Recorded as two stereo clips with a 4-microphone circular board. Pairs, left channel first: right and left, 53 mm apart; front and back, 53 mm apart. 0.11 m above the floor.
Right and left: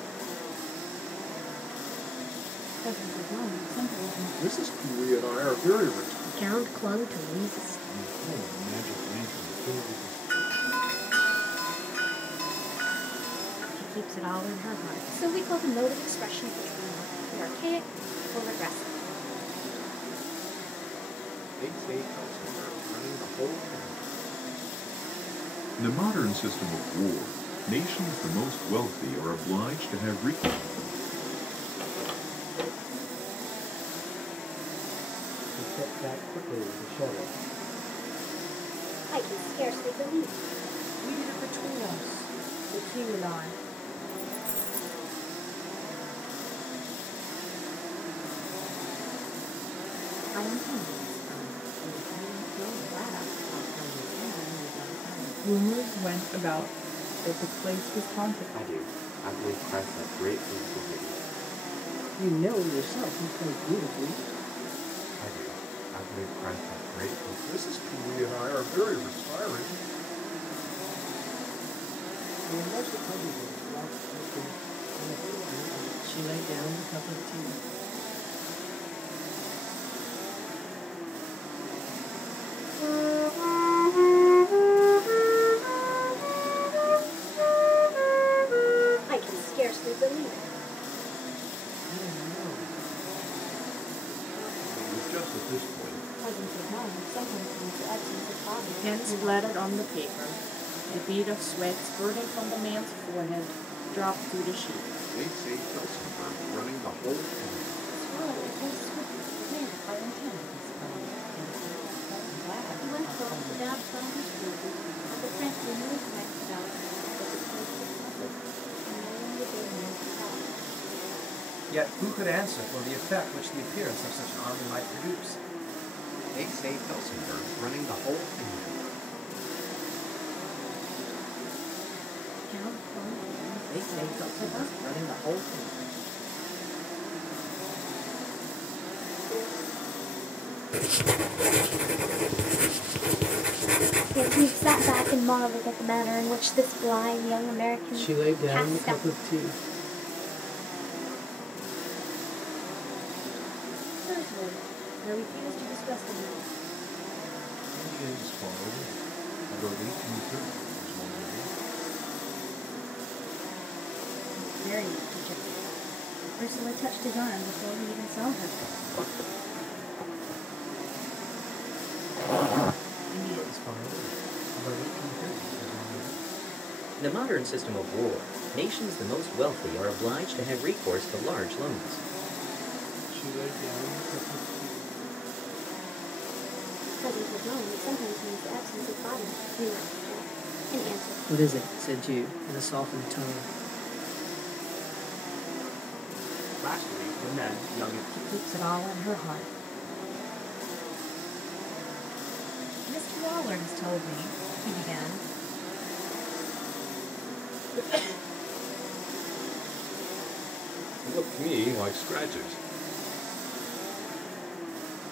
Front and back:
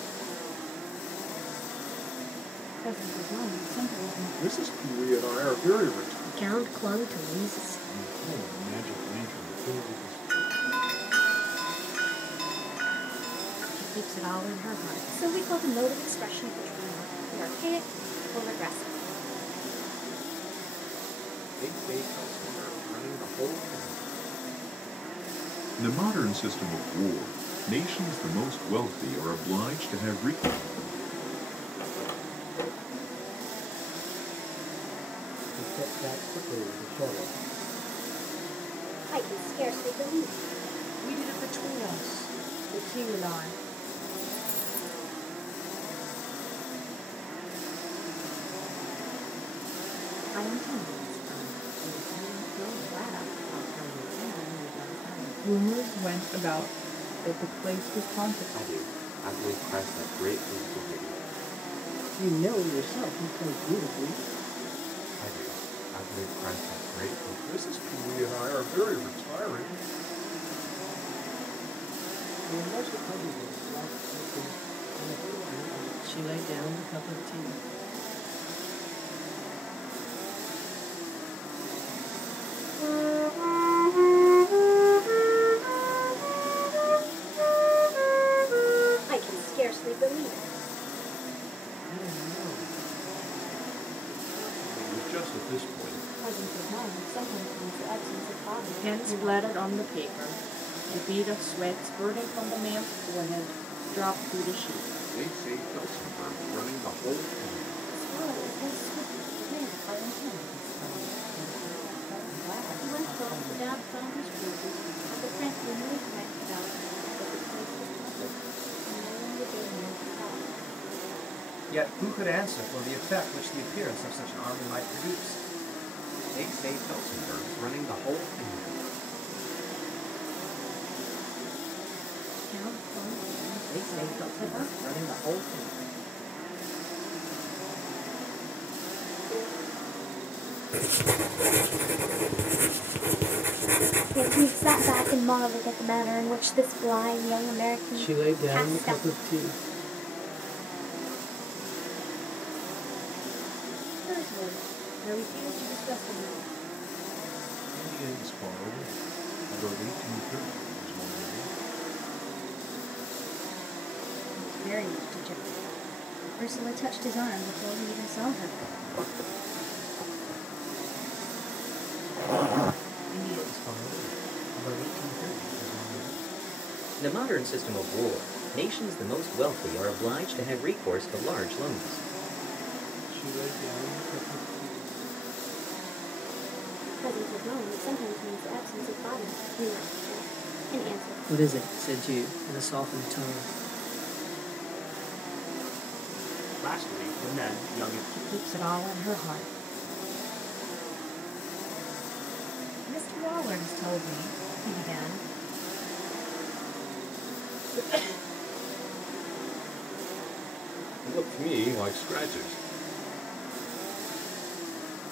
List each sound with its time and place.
2.8 s a woman speaking: 45° left, 1.7 m; by 4.3 s 120° right, 2 m
4.4 s a man speaking: 45° right, 1.5 m
6.2 s a woman speaking: 95° left, 1.1 m
7.9 s a man speaking: 140° right, 1.3 m
10.3 s a doorbell: 110° right, 2 m
13.8 s a woman speaking: 105° left, 1.1 m
15.1 s a woman speaking: 150° right, 1.9 m
21.6 s a man speaking: 135° right, 1.7 m
25.8 s a man speaking: 120° right, 1.2 m
30.4 s a sliding door: 25° left, 0.5 m
35.6 s a man speaking: 165° right, 1.4 m
39.1 s a woman speaking: 130° right, 2.5 m
41.0 s a woman speaking: 65° left, 1.5 m
44.1 s keys jangling: 130° right, 2.5 m
50.3 s a woman speaking: 85° right, 1.4 m
55.4 s a woman speaking: 150° left, 1.1 m
58.5 s a man speaking: 120° right, 2.5 m
62.2 s a man speaking: 5° right, 1.2 m
65.2 s a man speaking: 35° right, 2.0 m
67.5 s a man speaking: 30° right, 1.9 m
72.5 s a man speaking: 145° right, 1.8 m
76.0 s a woman speaking: 110° right, 1.1 m
82.8 s a flute: 145° right, 1.9 m
89.1 s a woman speaking: 45° right, 1.8 m
91.9 s a man speaking: 155° right, 1.9 m
94.9 s a man speaking: 70° left, 1.2 m
96.2 s a woman speaking: 130° right, 2.5 m
98.7 s a woman speaking: 170° right, 1.1 m
105.1 s a man speaking: 40° right, 1.4 m
107.9 s a woman speaking: 145° right, 2.5 m
109.9 s a woman speaking: 165° right, 2 m
112.8 s a woman speaking: 20° left, 1.3 m
115.6 s a woman speaking: 125° right, 2.5 m
121.7 s a man speaking: 35° left, 1.7 m
126.3 s a man speaking: 20° right, 1.6 m
132.4 s a woman speaking: 130° right, 2.5 m
133.7 s a man speaking: 35° right, 1.2 m
139.3 s a cowbell: 95° right, 0.6 m
140.7 s writing: 160° left, 0.8 m
144.2 s a woman speaking: 150° right, 2.0 m
147.9 s a woman speaking: 165° left, 1.2 m
154.1 s a woman speaking: 50° left, 1.5 m
157.8 s a man speaking: 110° left, 1.2 m
164.4 s a woman speaking: 85° right, 1.9 m
168.6 s a zipper: 150° right, 0.8 m
173.1 s a man speaking: 35° left, 1.8 m
177.0 s a man speaking: 30° left, 1.5 m
183.1 s a woman speaking: 145° right, 2.5 m
187.0 s a woman speaking: 155° right, 2.0 m
191.3 s a man speaking: 60° right, 1.1 m
196.6 s a man speaking: 75° left, 1.4 m
198.1 s a woman speaking: 120° right, 2 m
202.9 s a woman speaking: 170° right, 2.5 m
207.8 s a sneeze: 40° right, 1.5 m
211.1 s a man speaking: 35° left, 1.2 m